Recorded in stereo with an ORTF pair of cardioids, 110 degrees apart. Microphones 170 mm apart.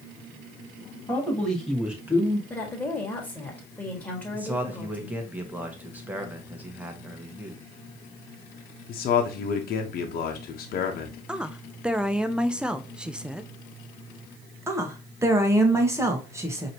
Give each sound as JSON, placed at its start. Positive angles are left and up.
{"t": 1.1, "sound": "a man speaking", "azimuth_deg": 15, "distance_m": 2.0}
{"t": 2.5, "sound": "a woman speaking", "azimuth_deg": 10, "distance_m": 1.9}
{"t": 4.3, "sound": "a man speaking", "azimuth_deg": -10, "distance_m": 1.2}
{"t": 8.9, "sound": "a man speaking", "azimuth_deg": 55, "distance_m": 1.1}
{"t": 11.3, "sound": "a woman speaking", "azimuth_deg": -5, "distance_m": 0.5}
{"t": 14.7, "sound": "a woman speaking", "azimuth_deg": -15, "distance_m": 1.2}